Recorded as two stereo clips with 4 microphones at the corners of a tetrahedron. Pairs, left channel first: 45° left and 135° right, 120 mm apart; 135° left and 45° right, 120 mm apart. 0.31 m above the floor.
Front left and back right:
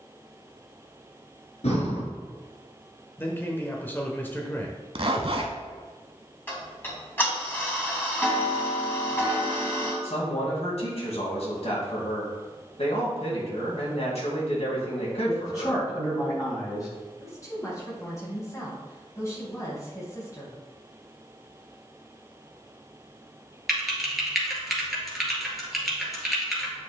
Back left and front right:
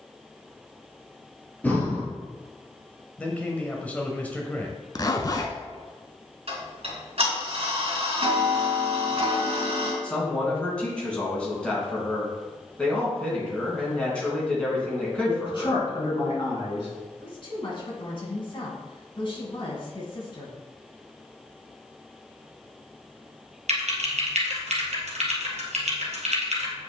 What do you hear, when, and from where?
1.6 s breathing: 60° left, 1.7 m
3.2 s a man speaking: 85° left, 0.9 m
5.0 s a zipper: 170° right, 0.7 m
6.5 s ticking: 25° right, 2.5 m
10.0 s a man speaking: 55° left, 2.5 m
15.3 s a man speaking: 100° left, 3 m
17.2 s a woman speaking: 100° left, 2.5 m
23.7 s typing on a keyboard: 45° right, 2.0 m